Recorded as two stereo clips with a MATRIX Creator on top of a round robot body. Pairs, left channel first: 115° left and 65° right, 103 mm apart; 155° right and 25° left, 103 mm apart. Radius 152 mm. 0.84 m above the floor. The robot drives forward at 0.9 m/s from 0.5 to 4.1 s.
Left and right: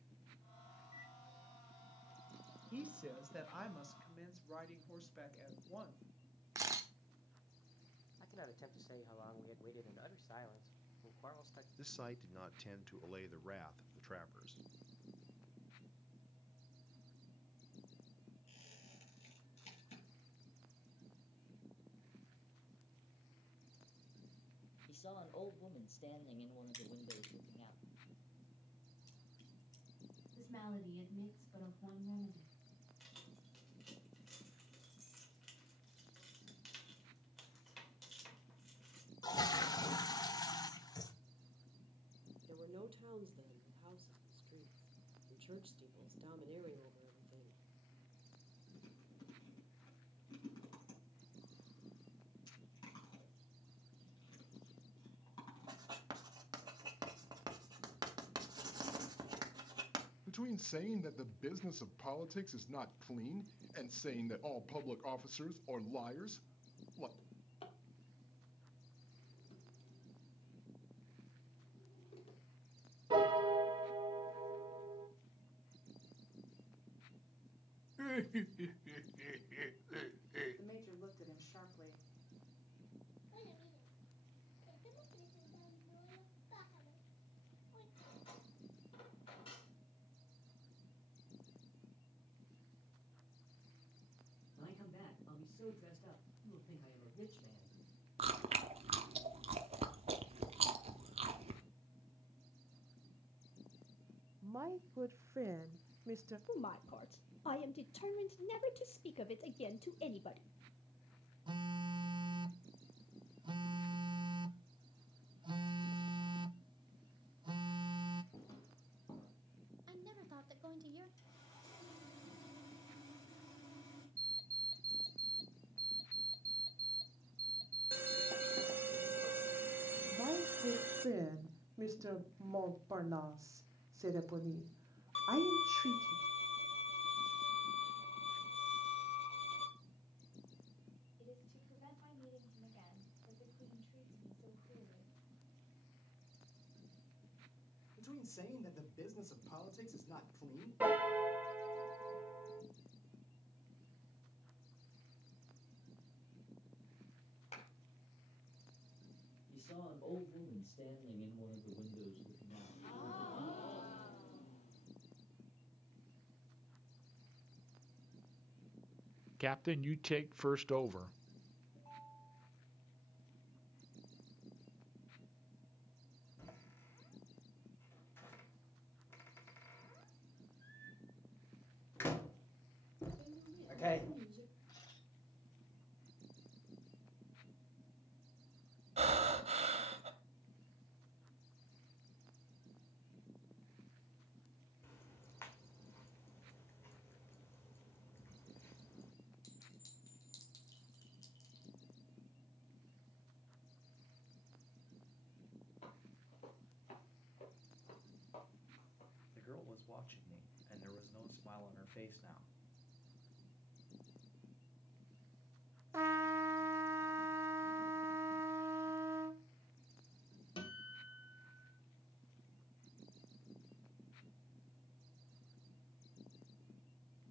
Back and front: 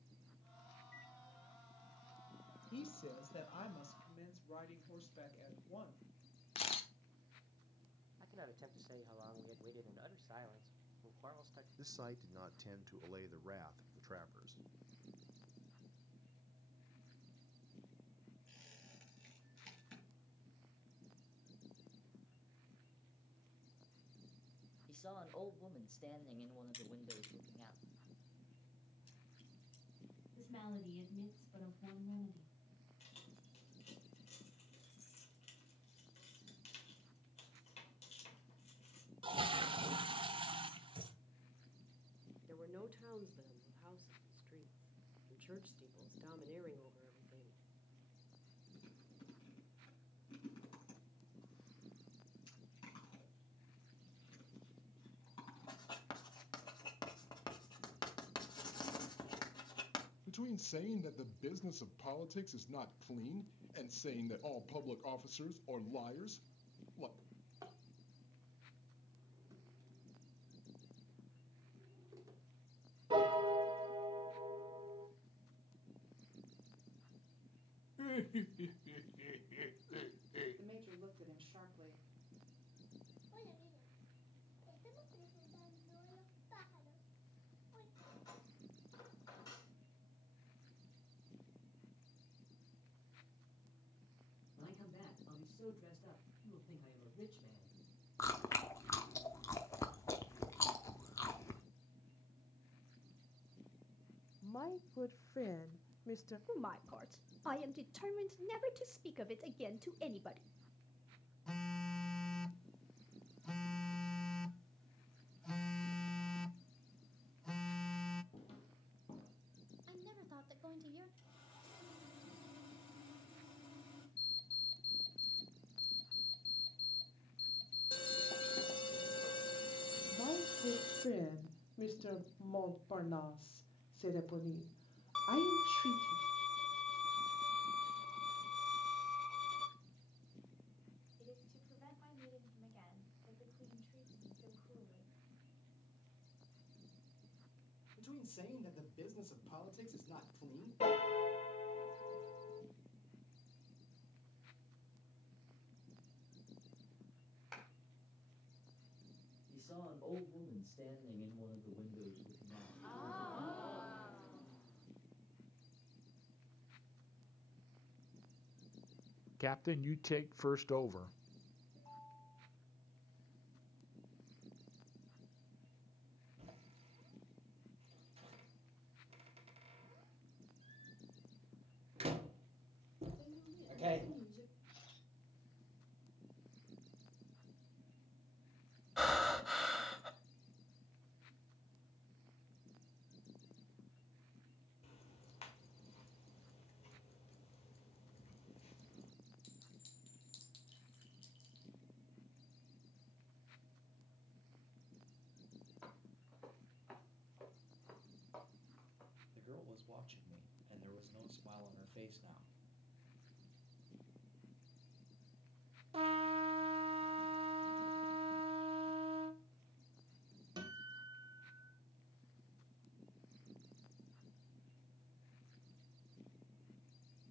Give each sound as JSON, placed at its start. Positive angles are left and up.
{"t": 0.8, "sound": "a microwave", "azimuth_deg": 115, "distance_m": 3.5}
{"t": 2.7, "sound": "a woman speaking", "azimuth_deg": -140, "distance_m": 1.3}
{"t": 6.5, "sound": "a camera shutter", "azimuth_deg": -130, "distance_m": 0.9}
{"t": 8.2, "sound": "a man speaking", "azimuth_deg": 65, "distance_m": 1.2}
{"t": 11.8, "sound": "a man speaking", "azimuth_deg": 30, "distance_m": 0.9}
{"t": 18.5, "sound": "a squeak", "azimuth_deg": 120, "distance_m": 5.0}
{"t": 24.9, "sound": "a man speaking", "azimuth_deg": 120, "distance_m": 1.4}
{"t": 26.7, "sound": "crushing", "azimuth_deg": 165, "distance_m": 7.5}
{"t": 30.4, "sound": "a woman speaking", "azimuth_deg": 175, "distance_m": 6.0}
{"t": 33.0, "sound": "keys jangling", "azimuth_deg": -160, "distance_m": 3.0}
{"t": 39.2, "sound": "a toilet flushing", "azimuth_deg": 60, "distance_m": 0.9}
{"t": 42.5, "sound": "a woman speaking", "azimuth_deg": -55, "distance_m": 1.7}
{"t": 48.7, "sound": "chewing", "azimuth_deg": 160, "distance_m": 6.5}
{"t": 55.7, "sound": "writing", "azimuth_deg": -115, "distance_m": 2.0}
{"t": 60.3, "sound": "a man speaking", "azimuth_deg": -170, "distance_m": 1.0}
{"t": 67.2, "sound": "a drawer", "azimuth_deg": 80, "distance_m": 1.8}
{"t": 73.1, "sound": "a piano", "azimuth_deg": -20, "distance_m": 0.8}
{"t": 78.0, "sound": "laughter", "azimuth_deg": -155, "distance_m": 1.1}
{"t": 80.6, "sound": "a woman speaking", "azimuth_deg": 55, "distance_m": 2.5}
{"t": 83.3, "sound": "a child speaking", "azimuth_deg": 130, "distance_m": 3.0}
{"t": 88.0, "sound": "cutlery clinking", "azimuth_deg": 150, "distance_m": 7.0}
{"t": 94.6, "sound": "a man speaking", "azimuth_deg": 165, "distance_m": 6.0}
{"t": 98.2, "sound": "chewing", "azimuth_deg": -95, "distance_m": 0.6}
{"t": 104.4, "sound": "a woman speaking", "azimuth_deg": -115, "distance_m": 0.9}
{"t": 106.5, "sound": "a woman speaking", "azimuth_deg": 110, "distance_m": 0.7}
{"t": 111.5, "sound": "a phone buzzing", "azimuth_deg": -75, "distance_m": 0.8}
{"t": 118.3, "sound": "footsteps", "azimuth_deg": 175, "distance_m": 2.0}
{"t": 119.9, "sound": "a woman speaking", "azimuth_deg": -25, "distance_m": 1.4}
{"t": 121.2, "sound": "sawing", "azimuth_deg": 165, "distance_m": 7.5}
{"t": 124.2, "sound": "an alarm clock", "azimuth_deg": -125, "distance_m": 1.0}
{"t": 127.9, "sound": "an alarm", "azimuth_deg": -135, "distance_m": 1.2}
{"t": 130.1, "sound": "a woman speaking", "azimuth_deg": -130, "distance_m": 2.0}
{"t": 135.2, "sound": "a violin", "azimuth_deg": 115, "distance_m": 2.0}
{"t": 141.2, "sound": "a woman speaking", "azimuth_deg": 125, "distance_m": 6.5}
{"t": 148.0, "sound": "a man speaking", "azimuth_deg": 175, "distance_m": 2.5}
{"t": 150.8, "sound": "a piano", "azimuth_deg": -145, "distance_m": 1.3}
{"t": 157.5, "sound": "a clap", "azimuth_deg": 115, "distance_m": 5.5}
{"t": 159.5, "sound": "a man speaking", "azimuth_deg": 130, "distance_m": 4.0}
{"t": 162.5, "sound": "a gasp", "azimuth_deg": 125, "distance_m": 0.7}
{"t": 169.4, "sound": "a man speaking", "azimuth_deg": -150, "distance_m": 0.6}
{"t": 171.8, "sound": "a ringtone", "azimuth_deg": 150, "distance_m": 6.0}
{"t": 176.4, "sound": "a door slam", "azimuth_deg": 40, "distance_m": 1.9}
{"t": 183.2, "sound": "a woman speaking", "azimuth_deg": -110, "distance_m": 4.0}
{"t": 184.7, "sound": "a camera shutter", "azimuth_deg": 165, "distance_m": 6.5}
{"t": 189.0, "sound": "breathing", "azimuth_deg": -65, "distance_m": 1.8}
{"t": 194.8, "sound": "ticking", "azimuth_deg": 180, "distance_m": 2.0}
{"t": 199.4, "sound": "a clink", "azimuth_deg": 170, "distance_m": 3.0}
{"t": 205.8, "sound": "footsteps", "azimuth_deg": 115, "distance_m": 5.0}
{"t": 209.3, "sound": "a man speaking", "azimuth_deg": 40, "distance_m": 2.0}
{"t": 215.9, "sound": "a trumpet", "azimuth_deg": 0, "distance_m": 1.1}
{"t": 220.6, "sound": "a guitar", "azimuth_deg": 70, "distance_m": 2.0}